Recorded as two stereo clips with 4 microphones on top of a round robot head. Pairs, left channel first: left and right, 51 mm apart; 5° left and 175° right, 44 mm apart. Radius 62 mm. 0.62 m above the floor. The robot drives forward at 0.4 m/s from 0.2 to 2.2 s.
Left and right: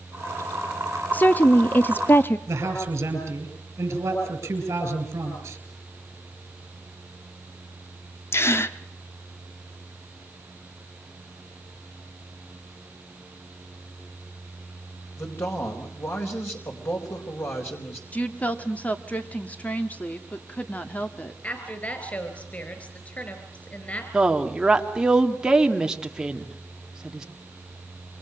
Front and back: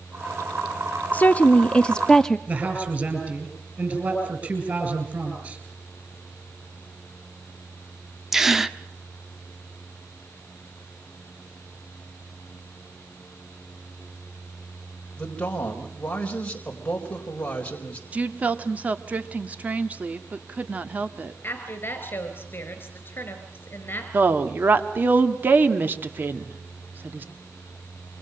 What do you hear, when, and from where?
1.1 s a woman speaking: 45° left, 0.9 m; by 2.4 s 80° left, 0.8 m
2.5 s a man speaking: 120° right, 7.5 m
8.3 s a gasp: 110° left, 1.1 m
15.2 s a man speaking: 65° left, 4 m
18.1 s a woman speaking: 145° left, 1.5 m
21.4 s a woman speaking: 35° left, 4 m
24.1 s a woman speaking: 160° right, 1.8 m